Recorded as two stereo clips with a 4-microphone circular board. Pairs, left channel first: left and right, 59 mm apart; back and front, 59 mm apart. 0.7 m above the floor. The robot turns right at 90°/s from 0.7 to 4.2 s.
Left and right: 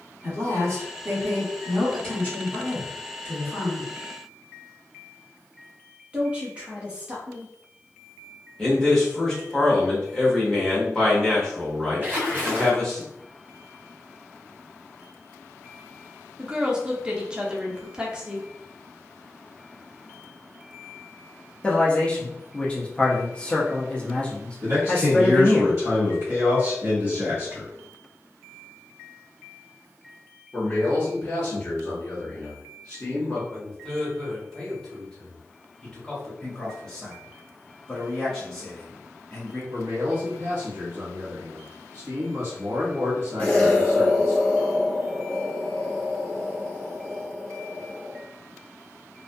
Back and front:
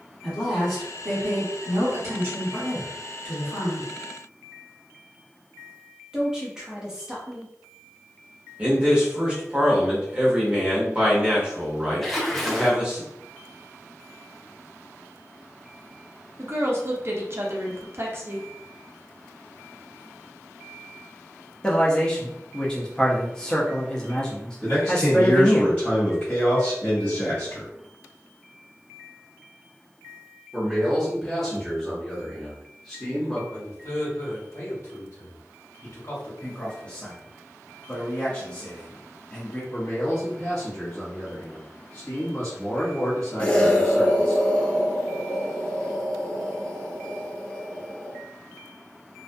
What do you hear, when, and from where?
0.2 s a woman speaking: 105° right, 1.7 m; by 3.9 s 175° right, 1.7 m
6.1 s a woman speaking: 65° right, 0.7 m
8.6 s a man speaking: 35° left, 1.0 m
12.0 s a splash: 95° right, 0.9 m
16.4 s a woman speaking: 20° right, 0.6 m
21.6 s a man speaking: 130° left, 0.6 m
24.6 s a man speaking: 120° right, 1.4 m
30.5 s a man speaking: 100° left, 0.9 m
33.5 s a man speaking: 170° left, 1.5 m
36.4 s a man speaking: 160° left, 0.9 m
39.7 s a man speaking: 115° right, 1.4 m
43.4 s an explosion: 135° left, 0.6 m